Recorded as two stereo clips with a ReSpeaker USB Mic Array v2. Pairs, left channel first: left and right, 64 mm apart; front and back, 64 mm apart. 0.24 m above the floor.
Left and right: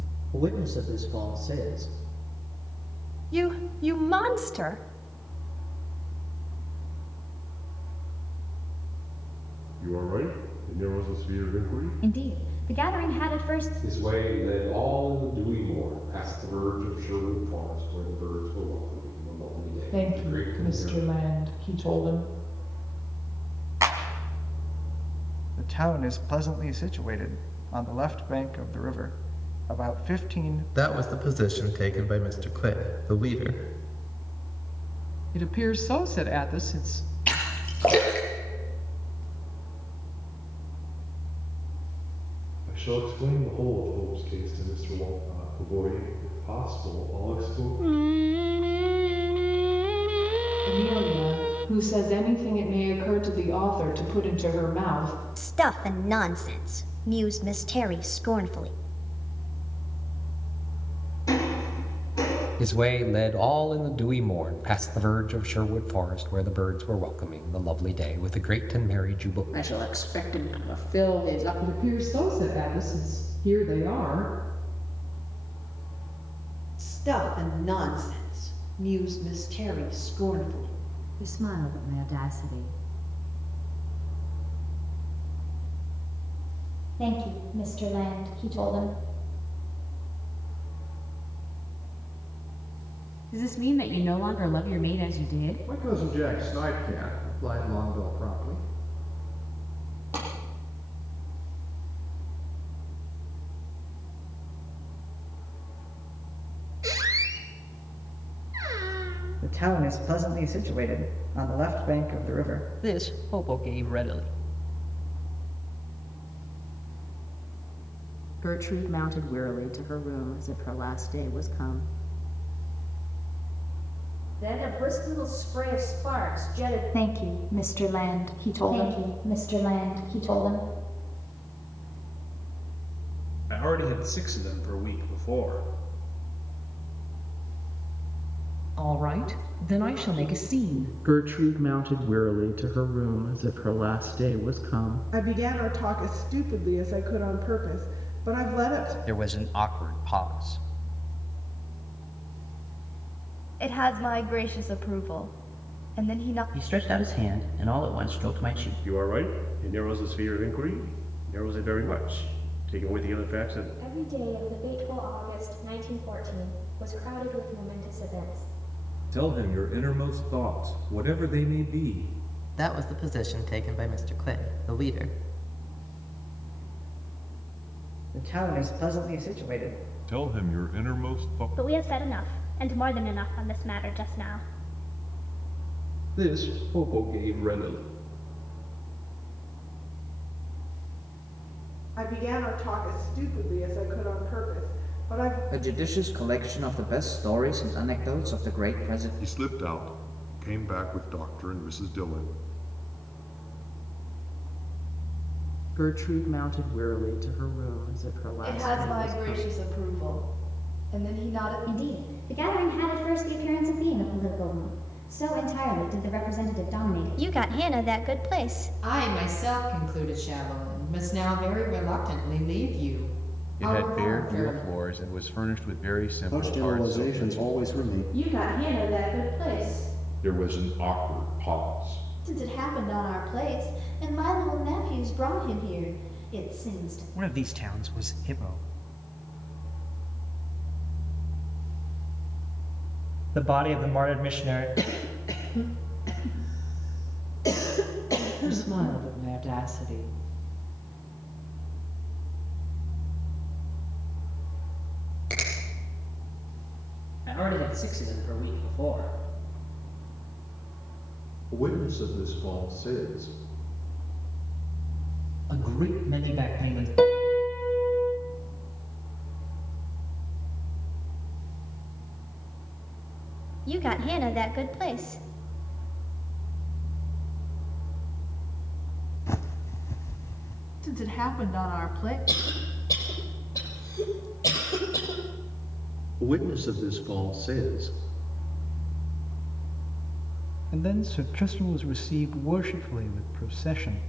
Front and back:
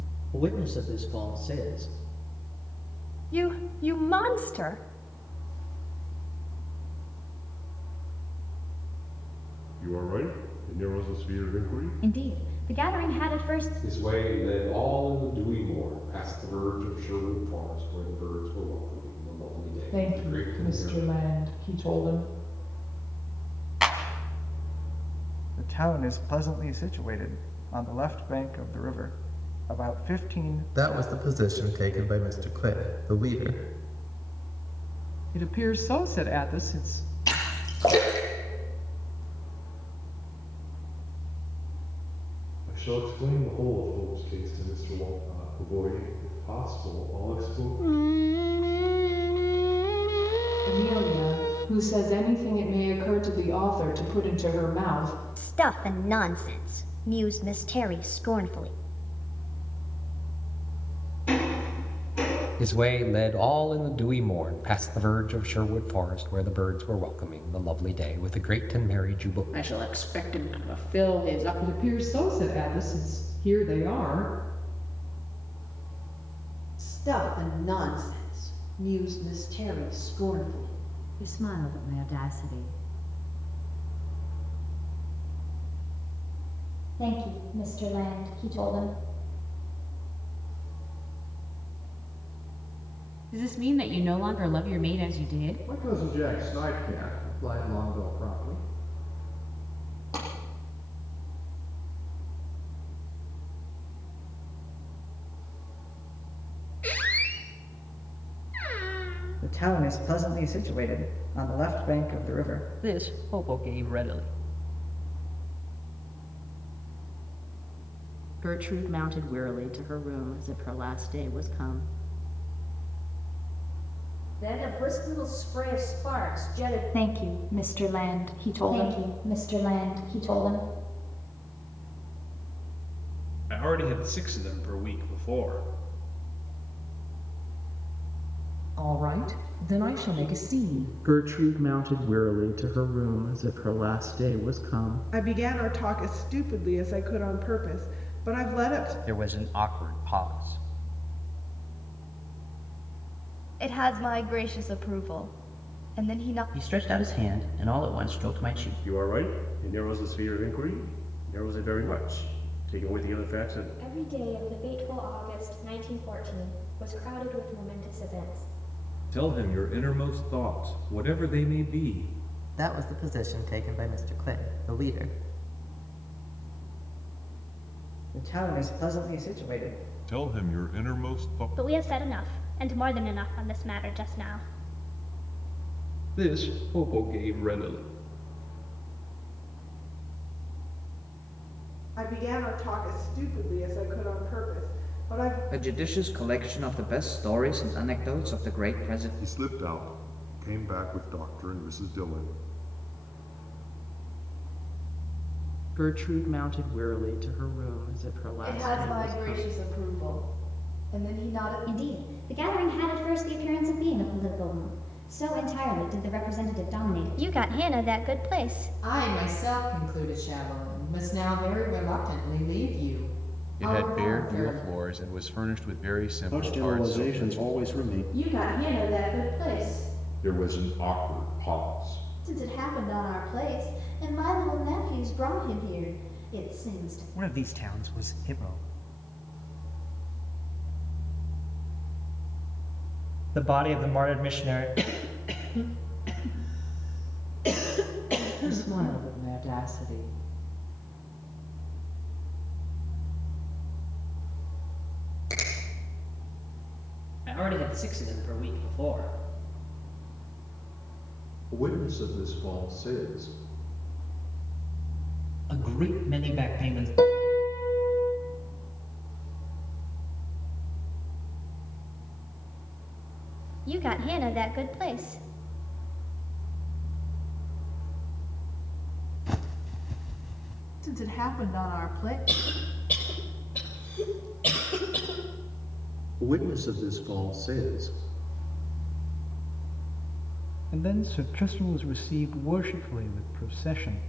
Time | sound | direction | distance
0.3 | a man speaking | 70° right | 5 m
3.3 | a woman speaking | 5° right | 1.0 m
9.8 | a man speaking | 75° right | 3 m
12.0 | a woman speaking | 50° left | 1.8 m
13.8 | a man speaking | 50° right | 9 m
19.9 | a woman speaking | 5° left | 8.5 m
23.8 | a clap | 100° right | 2 m
25.6 | a man speaking | 10° left | 1.2 m
30.8 | a man speaking | straight behind | 3 m
35.3 | a woman speaking | 30° left | 1.2 m
37.3 | a splash | 20° left | 5.5 m
42.7 | a man speaking | 20° right | 6 m
47.8 | singing | 20° right | 0.6 m
50.7 | a woman speaking | 25° left | 7 m
55.4 | a woman speaking | 15° left | 1.0 m
61.3 | ticking | 65° left | 3.5 m
62.6 | a man speaking | 35° left | 1.3 m
69.5 | a woman speaking | 65° left | 4 m
71.6 | a woman speaking | 70° right | 5 m
76.8 | a woman speaking | straight ahead | 6.5 m
81.2 | a woman speaking | 50° right | 3 m
87.0 | a woman speaking | 10° left | 8.5 m
93.3 | a woman speaking | 115° left | 1.4 m
95.7 | a man speaking | 10° left | 4 m
100.1 | a clap | 30° right | 9.5 m
106.8 | a squeak | 65° right | 1.4 m
109.4 | a man speaking | 40° right | 3.5 m
112.8 | a man speaking | 165° left | 1.0 m
118.4 | a woman speaking | 115° left | 1.8 m
124.4 | a woman speaking | 35° right | 9.5 m
126.9 | a woman speaking | 50° left | 2.5 m
128.7 | a woman speaking | 35° left | 9.5 m
133.5 | a man speaking | 60° left | 3.5 m
138.8 | a woman speaking | 170° right | 3.5 m
141.1 | a woman speaking | 145° right | 2 m
145.1 | a woman speaking | 90° right | 3.5 m
149.1 | a man speaking | 170° left | 1.1 m
153.6 | a woman speaking | 60° left | 1.0 m
156.5 | a man speaking | 125° right | 1.6 m
158.8 | a man speaking | 25° right | 3 m
163.8 | a woman speaking | 60° right | 6 m
169.1 | a man speaking | 55° right | 3 m
172.6 | a man speaking | 175° left | 1.4 m
178.1 | a man speaking | 25° right | 5 m
180.1 | a man speaking | 70° right | 1.0 m
181.6 | a woman speaking | 100° left | 1.0 m
186.2 | a man speaking | 80° right | 3.5 m
192.0 | a woman speaking | 20° left | 10 m
195.5 | a man speaking | 105° right | 3 m
199.2 | a man speaking | straight behind | 2.5 m
205.8 | a woman speaking | 70° left | 2 m
208.4 | a woman speaking | 5° left | 9 m
211.7 | a woman speaking | 40° left | 6 m
217.2 | a woman speaking | 165° right | 1.1 m
218.8 | a woman speaking | straight ahead | 7 m
223.6 | a man speaking | 120° left | 1.1 m
226.3 | a man speaking | 65° left | 4 m
228.1 | a woman speaking | 25° left | 9 m
230.2 | a man speaking | 25° right | 3.5 m
232.2 | a woman speaking | 15° left | 9 m
237.2 | a man speaking | 15° right | 1.2 m
243.3 | a man speaking | 125° right | 1.3 m
244.8 | a cough | 60° left | 3.5 m
248.4 | a woman speaking | 5° right | 5.5 m
255.3 | a finger snap | 20° left | 6.5 m
257.3 | a man speaking | 60° left | 4 m
261.5 | a man speaking | 40° left | 8 m
265.5 | a man speaking | 80° right | 5.5 m
267.0 | a piano | 15° left | 1.7 m
273.7 | a woman speaking | 145° left | 1.6 m
279.3 | a bird | 90° left | 1.1 m
280.8 | a woman speaking | 25° left | 2.5 m
282.3 | a cough | 60° left | 6.5 m
286.2 | a man speaking | 150° right | 3.5 m
290.7 | a man speaking | 35° left | 1.1 m